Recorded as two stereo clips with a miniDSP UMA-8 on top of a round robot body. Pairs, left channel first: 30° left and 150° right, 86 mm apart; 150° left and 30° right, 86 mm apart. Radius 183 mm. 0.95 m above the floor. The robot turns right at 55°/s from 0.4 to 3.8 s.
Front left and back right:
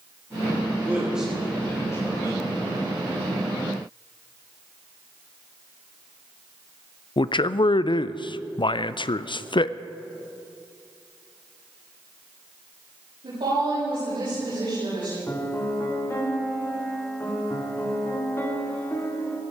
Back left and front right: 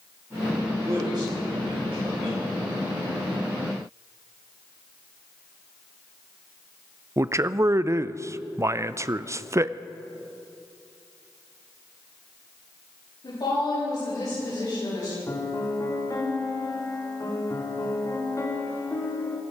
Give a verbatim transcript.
Whichever it is, my answer is fit. The following was the disposition of his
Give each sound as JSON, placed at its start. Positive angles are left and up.
{"t": 0.8, "sound": "a man speaking", "azimuth_deg": -85, "distance_m": 6.5}
{"t": 7.2, "sound": "a man speaking", "azimuth_deg": 20, "distance_m": 0.6}
{"t": 13.2, "sound": "a woman speaking", "azimuth_deg": -170, "distance_m": 7.5}
{"t": 15.3, "sound": "a piano", "azimuth_deg": 95, "distance_m": 2.0}